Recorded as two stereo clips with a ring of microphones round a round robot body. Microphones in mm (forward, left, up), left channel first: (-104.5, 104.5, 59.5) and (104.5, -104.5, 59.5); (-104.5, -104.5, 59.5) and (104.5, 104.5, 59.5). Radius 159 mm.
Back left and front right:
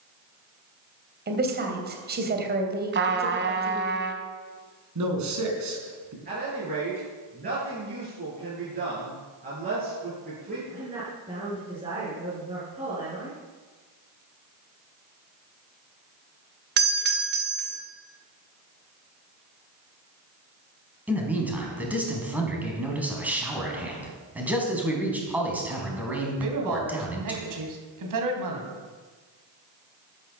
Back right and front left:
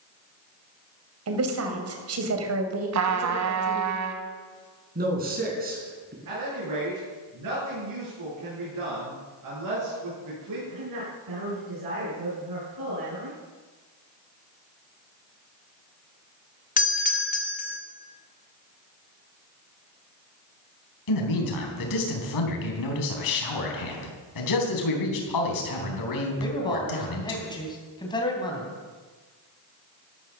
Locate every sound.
1.3 s a woman speaking: 10° left, 2.5 m
2.9 s a trumpet: 10° left, 1.6 m
5.0 s a man speaking: 15° right, 4 m
6.2 s a man speaking: 15° left, 7 m
10.7 s a woman speaking: 30° left, 6 m
16.8 s a doorbell: 85° right, 2 m
21.1 s a man speaking: 130° right, 4 m
26.4 s a man speaking: 60° right, 3 m